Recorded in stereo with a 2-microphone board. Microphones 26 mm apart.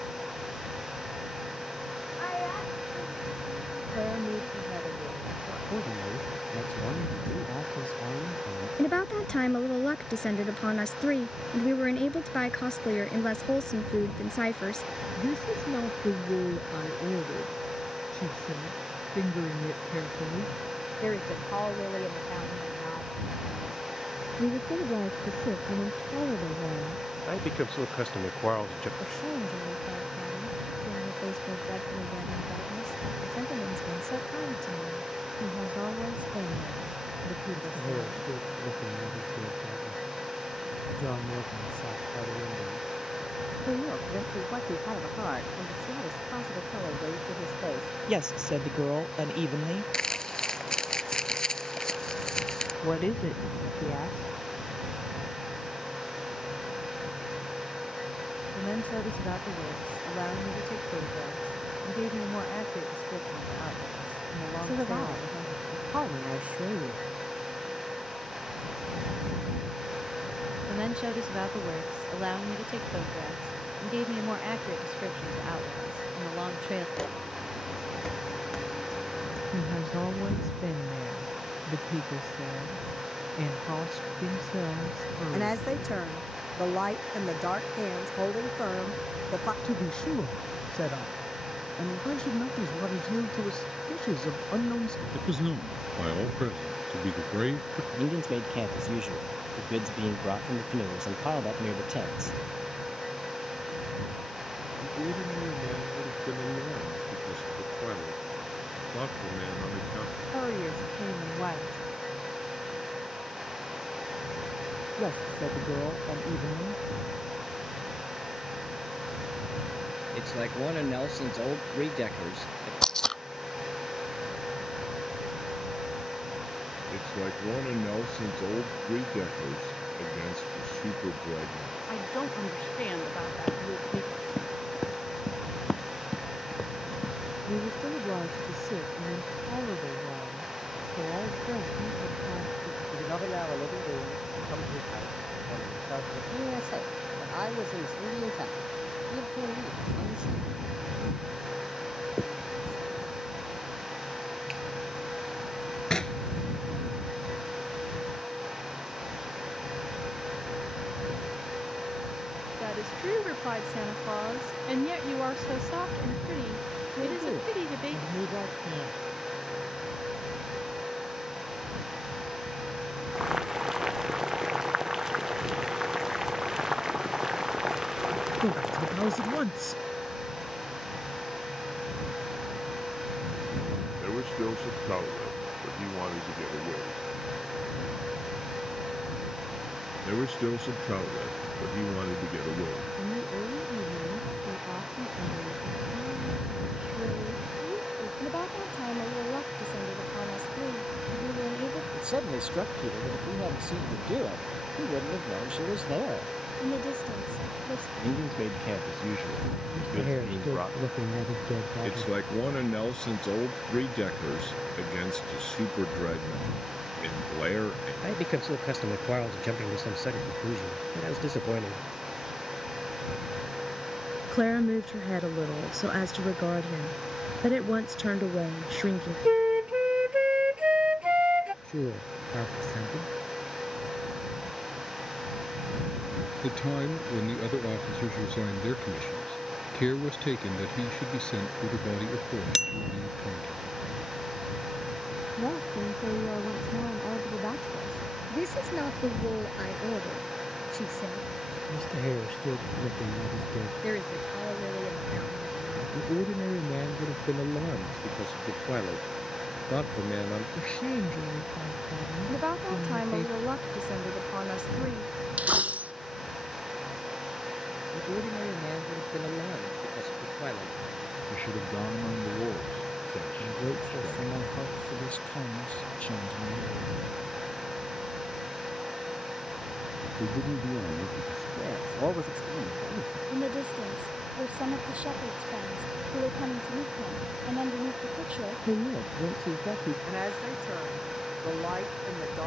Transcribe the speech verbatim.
Prayer meets ahead again. Accordingly, next morning he ate off his farm and... In about that time, a little luck descended upon us three, and we were enabled to buy costlier and less wholesome food than Cypher's. This is not the wool I ordered, she said, fingering it carefully. There is the tall lily in the fountain that nods to me. We were civilized for six when intolerable one. I had become so accustomed to quarrels. For shame, Julie cried, pouting, feeling her face grow dreadfully red in the darkness. The gentleman's been so kind to me. He has always been there, repeated Hale stood looking at his dead partner. John Morton sat by the window. O'Neill went through what he had of a heart, and the slightest possible color rose to his face. Yes, said the girl unevenly. What is it? He asked. The men showed us about the work, allowing me to take photographs, and gave me a more accurate description of the outlines and the long so span of the hundred. Appalling, I assure you. The men showed us about the works, allowing me to take photographs, and gave me a more accurate description of the outlines and the long trail. He has always been there, the people said, and prostrate themselves early. And as they turned, the light and the dark hands holding firm, the fire. To be sure, said I. And why should not these waters yield to us fishes of unknown... It was known by all present to be the grave... The Indians made camp as usual, the goods being brought from the canoes and piled up near the tents. An ordinary man would have been alarmed because of the twilight, a thoughtful man on account... Couriers came and went. Yes, said the girl unevenly. It's like one of Nelson's old three-deckers. It's like one of Nelson's old three-deckers against a super dreadnought. I don't understand about that blue paper. We were still obliged to sit an intolerable while, for all present had passed the... He did not allow a living being to come to his house and wonder himself in the... Hear me, I say, that I was in this Indian town. He obtained leave unseen. That is true, replied Santa Claus, and yet you are so soft and pretty. We'll it is a pity to be... And move out now. Go back to the palace at once. There was Joseph Cowlett, but he wanted to get away. There was Joseph Cowlett, but he wanted to get away. In the early evenings, we often uttered a fine, shrill whoop. And about that time, a little luck descended upon us three, and we were enabled... It suddenly struck Peter that if we hadn't seen her do it, he wouldn't have known she was there. In the distance, the Indians made camp as usual. Mister Hare stood brought. looking at his dead partner. It's like one of Nelson's old three-deckers against a super dreadnought. In Blair and... I had become so accustomed to quarrels jumping to some sudden conclusion that I was disappointed. Clara moved her head a little so as to regard him, but at once turned away, shrinking. Sure, Ralph assented. At the time when the other officers resigned their commissions, care was taken that he should be sent with a body of horse to relieve Taunton. Yes, and so we are once more an eligible bachelor. This is not the wool I ordered, she said. Mister Hare stood looking at his dead. There is the tall lily in the fountain that nods. An ordinary man would have been alarmed because of the twilight. A thoughtful man on... For shame, Julie cried, pouting. And about that time, a little luck descended upon us three. An ordinary man would have been alarmed because of the twilight. We should have gone among the wolves. I'm grateful from my heart for this kindness, gentlemen. We didn't begin looking for stuff. Yes, all was explained to everything. In the distance were some of the shepherd's friends who were coming to meet him, and underneath the picture... O'Neill went to what he... And as they turned, the light and the dark...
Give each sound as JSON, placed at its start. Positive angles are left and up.
{"t": 2.2, "sound": "a child speaking", "side_deg": 65}
{"t": 3.9, "sound": "a woman speaking", "side_deg": -70}
{"t": 5.7, "sound": "a man speaking", "side_deg": 60}
{"t": 8.8, "sound": "a woman speaking", "side_deg": 25}
{"t": 15.2, "sound": "a woman speaking", "side_deg": 35}
{"t": 21.0, "sound": "a woman speaking", "side_deg": 70}
{"t": 24.4, "sound": "a woman speaking", "side_deg": 45}
{"t": 27.3, "sound": "a man speaking", "side_deg": 25}
{"t": 29.0, "sound": "a woman speaking", "side_deg": 25}
{"t": 35.4, "sound": "a woman speaking", "side_deg": -70}
{"t": 37.5, "sound": "a man speaking", "side_deg": 50}
{"t": 43.7, "sound": "a woman speaking", "side_deg": 0}
{"t": 48.1, "sound": "a man speaking", "side_deg": -30}
{"t": 49.9, "sound": "crumpling", "side_deg": 30}
{"t": 52.8, "sound": "a woman speaking", "side_deg": 50}
{"t": 58.5, "sound": "a woman speaking", "side_deg": 75}
{"t": 64.6, "sound": "a woman speaking", "side_deg": -70}
{"t": 70.7, "sound": "a woman speaking", "side_deg": -40}
{"t": 77.0, "sound": "footsteps", "side_deg": 25}
{"t": 79.5, "sound": "a woman speaking", "side_deg": -5}
{"t": 85.3, "sound": "a woman speaking", "side_deg": -5}
{"t": 89.6, "sound": "a man speaking", "side_deg": 30}
{"t": 95.1, "sound": "a man speaking", "side_deg": -20}
{"t": 97.9, "sound": "a man speaking", "side_deg": -25}
{"t": 104.8, "sound": "a man speaking", "side_deg": 25}
{"t": 110.3, "sound": "a woman speaking", "side_deg": 35}
{"t": 115.0, "sound": "a man speaking", "side_deg": 75}
{"t": 120.2, "sound": "a man speaking", "side_deg": 0}
{"t": 122.8, "sound": "tape being pulled", "side_deg": 25}
{"t": 126.9, "sound": "a man speaking", "side_deg": 30}
{"t": 131.9, "sound": "a woman speaking", "side_deg": 50}
{"t": 133.5, "sound": "running footsteps", "side_deg": 20}
{"t": 137.5, "sound": "a woman speaking", "side_deg": -5}
{"t": 142.9, "sound": "a man speaking", "side_deg": 50}
{"t": 146.3, "sound": "a man speaking", "side_deg": -45}
{"t": 152.2, "sound": "a finger snap", "side_deg": -15}
{"t": 155.9, "sound": "knocking", "side_deg": 30}
{"t": 162.6, "sound": "a woman speaking", "side_deg": -25}
{"t": 167.0, "sound": "a man speaking", "side_deg": -40}
{"t": 173.2, "sound": "boiling", "side_deg": -20}
{"t": 178.4, "sound": "a man speaking", "side_deg": 5}
{"t": 184.0, "sound": "a man speaking", "side_deg": -5}
{"t": 190.1, "sound": "a man speaking", "side_deg": -10}
{"t": 193.0, "sound": "a woman speaking", "side_deg": -55}
{"t": 198.2, "sound": "a woman speaking", "side_deg": 65}
{"t": 201.9, "sound": "a man speaking", "side_deg": -40}
{"t": 206.6, "sound": "a woman speaking", "side_deg": 55}
{"t": 208.0, "sound": "a man speaking", "side_deg": -5}
{"t": 209.7, "sound": "a man speaking", "side_deg": -55}
{"t": 211.8, "sound": "a man speaking", "side_deg": 25}
{"t": 218.0, "sound": "a man speaking", "side_deg": 0}
{"t": 224.3, "sound": "a woman speaking", "side_deg": -10}
{"t": 229.2, "sound": "a flute", "side_deg": -50}
{"t": 231.6, "sound": "a man speaking", "side_deg": 30}
{"t": 236.4, "sound": "a man speaking", "side_deg": 40}
{"t": 242.6, "sound": "a bell", "side_deg": -15}
{"t": 245.4, "sound": "a woman speaking", "side_deg": 55}
{"t": 248.3, "sound": "a woman speaking", "side_deg": 15}
{"t": 251.7, "sound": "a man speaking", "side_deg": 40}
{"t": 253.8, "sound": "a woman speaking", "side_deg": 15}
{"t": 255.9, "sound": "a man speaking", "side_deg": 35}
{"t": 260.6, "sound": "a woman speaking", "side_deg": 45}
{"t": 262.3, "sound": "a woman speaking", "side_deg": -45}
{"t": 265.4, "sound": "a dropped coin", "side_deg": -80}
{"t": 267.9, "sound": "a man speaking", "side_deg": 15}
{"t": 271.3, "sound": "a man speaking", "side_deg": 70}
{"t": 273.4, "sound": "a man speaking", "side_deg": 60}
{"t": 280.2, "sound": "a man speaking", "side_deg": 5}
{"t": 281.6, "sound": "a man speaking", "side_deg": -45}
{"t": 283.3, "sound": "a woman speaking", "side_deg": -55}
{"t": 288.7, "sound": "a woman speaking", "side_deg": 10}
{"t": 290.1, "sound": "a woman speaking", "side_deg": -40}